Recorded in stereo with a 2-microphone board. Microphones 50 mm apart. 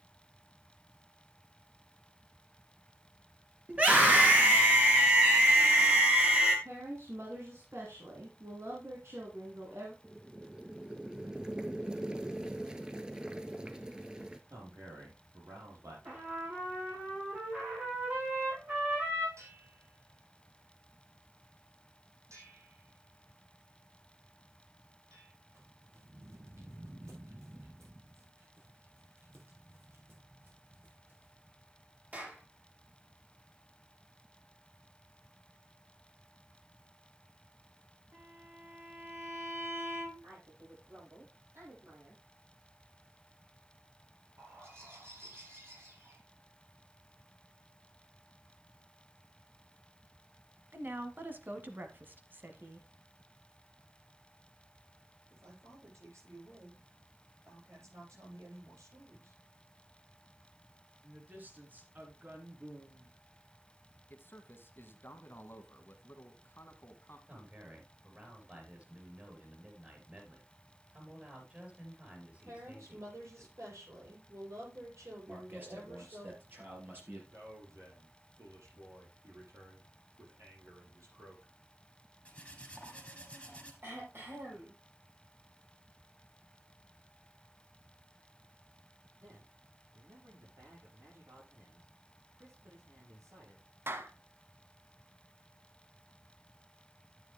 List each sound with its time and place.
3.7 s a scream: 35° right (ahead or behind), 3.5 m; by 6.5 s 30° right (ahead or behind), 5 m
6.7 s a woman speaking: 60° right (ahead or behind), 2 m
10.0 s boiling: 20° right (ahead or behind), 0.9 m
14.5 s a man speaking: 80° right, 6.5 m
16.1 s a trumpet: 45° right (ahead or behind), 6.5 m
19.4 s a bell: 80° right, 5.5 m
25.5 s footsteps: 70° right (ahead or behind), 6.5 m; by 31.6 s 40° right (ahead or behind), 5 m
32.1 s a clap: 30° right (ahead or behind), 5 m
38.1 s a violin: 80° right, 6.5 m
40.2 s a woman speaking: 65° right (ahead or behind), 7 m
44.4 s a bird: 55° right (ahead or behind), 5 m
50.7 s a woman speaking: 40° right (ahead or behind), 1.6 m
55.3 s a man speaking: 75° right (ahead or behind), 8.5 m
61.0 s a woman speaking: 40° right (ahead or behind), 3.5 m
64.1 s a man speaking: 45° left (ahead or behind), 1.5 m
67.3 s a man speaking: 25° right (ahead or behind), 5 m
72.5 s a woman speaking: 70° right (ahead or behind), 8 m
75.3 s a man speaking: 45° right (ahead or behind), 4 m
77.3 s a man speaking: 80° right, 6.5 m
82.2 s cutlery clinking: 25° left (ahead or behind), 2.5 m
83.8 s throat clearing: 50° right (ahead or behind), 5 m
89.2 s a man speaking: 85° right, 7.5 m
93.9 s a clap: 50° right (ahead or behind), 1.2 m